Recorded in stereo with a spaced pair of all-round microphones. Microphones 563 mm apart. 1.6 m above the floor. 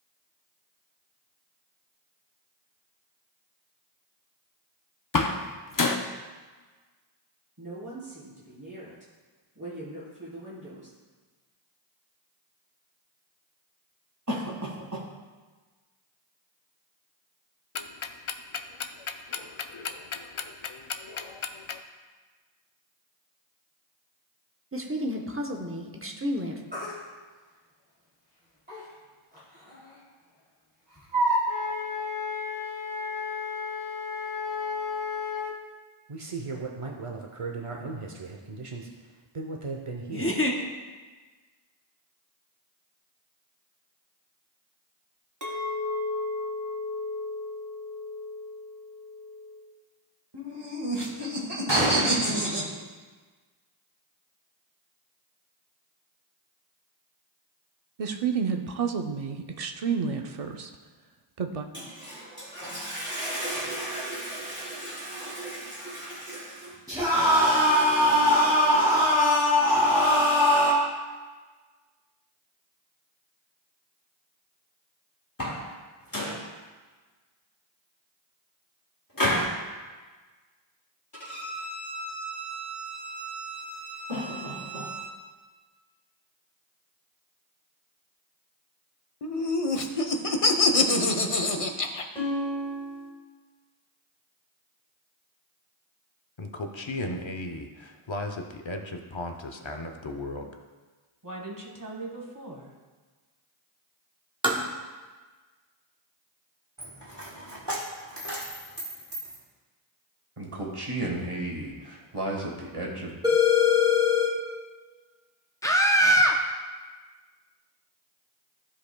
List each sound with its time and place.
5.1 s a door slam: 35° left (ahead or behind), 0.6 m
7.6 s a woman speaking: 35° right (ahead or behind), 3.5 m
14.3 s a cough: 30° right (ahead or behind), 1.8 m
17.8 s ticking: 65° left (ahead or behind), 0.5 m
24.7 s a woman speaking: 25° right (ahead or behind), 0.8 m
26.7 s a baby crying: 15° right (ahead or behind), 2.5 m
31.5 s a flute: 65° left (ahead or behind), 1.4 m
36.1 s a man speaking: 65° right (ahead or behind), 0.8 m
40.1 s a giggle: 25° left (ahead or behind), 0.8 m
45.4 s a clink: 30° right (ahead or behind), 1.1 m
50.3 s laughter: 45° right (ahead or behind), 1.8 m
51.7 s a gunshot: 45° right (ahead or behind), 3 m
58.0 s a woman speaking: 90° right, 0.7 m
61.7 s a toilet flushing: 20° right (ahead or behind), 3.5 m
66.9 s a scream: 5° right (ahead or behind), 2 m
75.4 s a door slam: 35° left (ahead or behind), 1.5 m
81.1 s a violin: 65° left (ahead or behind), 2.5 m
84.1 s a cough: 55° right (ahead or behind), 3.5 m
89.2 s laughter: 70° left (ahead or behind), 0.8 m
92.2 s a guitar: 10° left (ahead or behind), 2.5 m
96.4 s a man speaking: 55° left (ahead or behind), 0.7 m
101.2 s a woman speaking: 35° right (ahead or behind), 1.3 m
104.4 s tapping: 10° right (ahead or behind), 0.9 m
106.8 s a dropped coin: 45° right (ahead or behind), 1.9 m
110.4 s a man speaking: 65° right (ahead or behind), 1.6 m
113.2 s a phone ringing: 10° right (ahead or behind), 3 m
115.6 s a scream: 5° left (ahead or behind), 0.5 m